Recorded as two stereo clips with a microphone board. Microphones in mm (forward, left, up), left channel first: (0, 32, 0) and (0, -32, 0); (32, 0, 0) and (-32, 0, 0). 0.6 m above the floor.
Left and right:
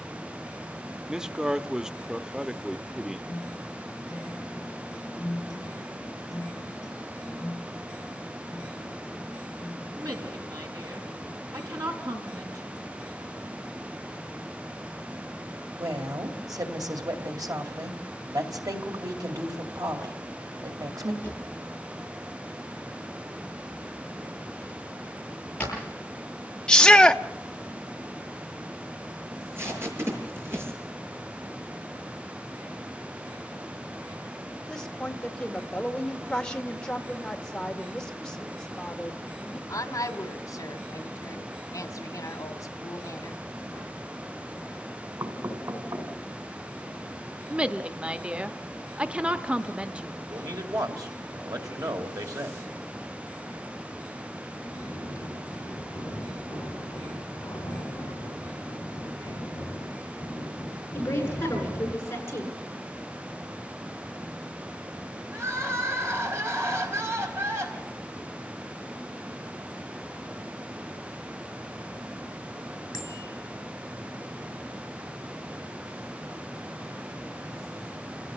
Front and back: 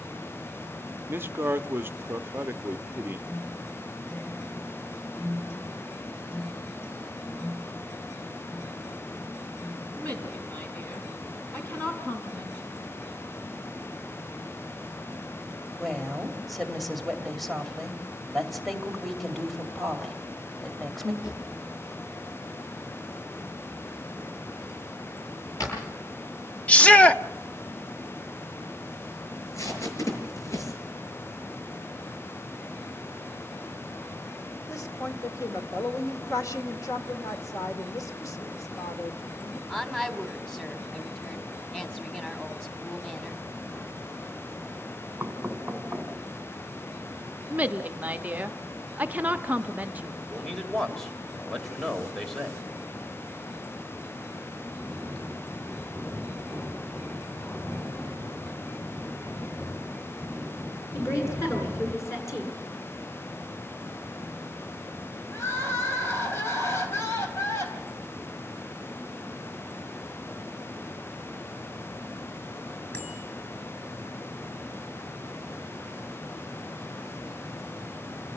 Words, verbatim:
Miss Garth was prophetically pitying him. Whitney, my dear, I cannot promise. Well, said Missus Whitney softly, let's think what we can do for Polly. Next week. Shit! At this point there came a bellowing and crashing and trampling outside, and Miss Chrysalis nodded. On my word, sir, I returned, answering in our old school manner. Middling, my dear. I cannot compliment you. You'll need it once. I'll let you know what they say. He breathed heavily through his set teeth.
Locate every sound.
1.1 s a man speaking: 165° right, 0.6 m
3.3 s a guitar: 55° left, 6.5 m
10.0 s a woman speaking: 65° right, 5 m
15.8 s a woman speaking: 90° right, 2.5 m
21.2 s a drawer: 20° left, 10 m
26.7 s a shout: 25° left, 0.7 m
29.3 s tape being pulled: 40° right, 6 m
34.7 s a woman speaking: 15° left, 1.9 m
39.7 s a woman speaking: 75° left, 1.7 m
45.2 s knocking: 105° right, 3 m
47.5 s a woman speaking: 145° right, 0.8 m
50.2 s a man speaking: 85° right, 2.5 m
54.5 s snoring: 55° left, 8.5 m
60.9 s a woman speaking: 35° left, 7.5 m
65.3 s crying: 50° right, 4.5 m
72.9 s a bicycle bell: 55° left, 6.5 m